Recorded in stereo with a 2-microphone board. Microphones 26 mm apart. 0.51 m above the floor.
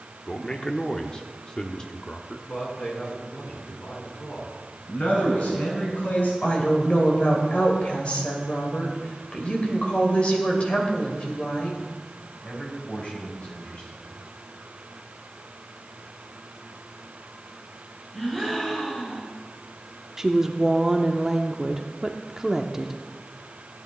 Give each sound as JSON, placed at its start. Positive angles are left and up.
{"t": 0.3, "sound": "a man speaking", "side_deg": 30, "distance_m": 0.8}
{"t": 2.5, "sound": "a man speaking", "side_deg": 65, "distance_m": 4.5}
{"t": 4.9, "sound": "a man speaking", "side_deg": 80, "distance_m": 5.0}
{"t": 6.4, "sound": "a woman speaking", "side_deg": 50, "distance_m": 2.5}
{"t": 12.4, "sound": "a man speaking", "side_deg": 50, "distance_m": 4.0}
{"t": 18.1, "sound": "a gasp", "side_deg": 10, "distance_m": 3.0}
{"t": 20.2, "sound": "a woman speaking", "side_deg": -20, "distance_m": 0.7}